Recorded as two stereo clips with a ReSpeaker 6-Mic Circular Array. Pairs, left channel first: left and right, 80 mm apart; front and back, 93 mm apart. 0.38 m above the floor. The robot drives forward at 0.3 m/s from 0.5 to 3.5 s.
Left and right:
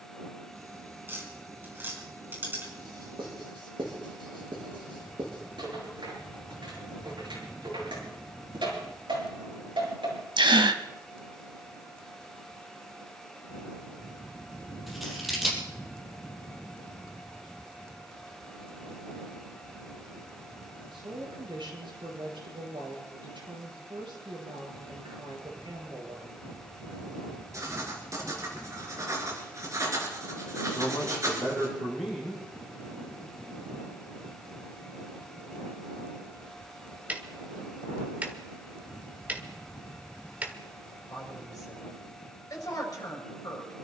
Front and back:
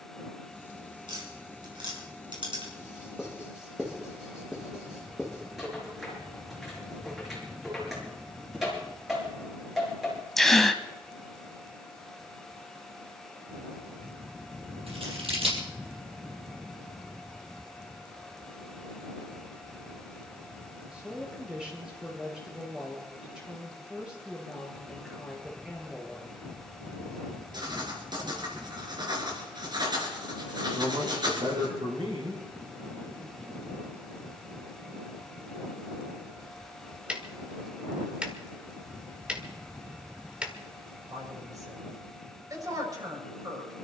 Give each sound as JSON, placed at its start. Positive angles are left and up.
{"t": 1.1, "sound": "tapping", "azimuth_deg": -150, "distance_m": 4.5}
{"t": 2.8, "sound": "writing", "azimuth_deg": -95, "distance_m": 6.0}
{"t": 5.6, "sound": "a rattle", "azimuth_deg": -95, "distance_m": 6.0}
{"t": 10.4, "sound": "a gasp", "azimuth_deg": -85, "distance_m": 1.1}
{"t": 14.9, "sound": "scissors", "azimuth_deg": 180, "distance_m": 4.0}
{"t": 20.9, "sound": "a woman speaking", "azimuth_deg": -100, "distance_m": 6.0}
{"t": 27.5, "sound": "writing", "azimuth_deg": -140, "distance_m": 3.5}
{"t": 30.7, "sound": "a man speaking", "azimuth_deg": 180, "distance_m": 9.0}
{"t": 37.1, "sound": "ticking", "azimuth_deg": -120, "distance_m": 1.5}
{"t": 41.1, "sound": "a woman speaking", "azimuth_deg": 135, "distance_m": 6.5}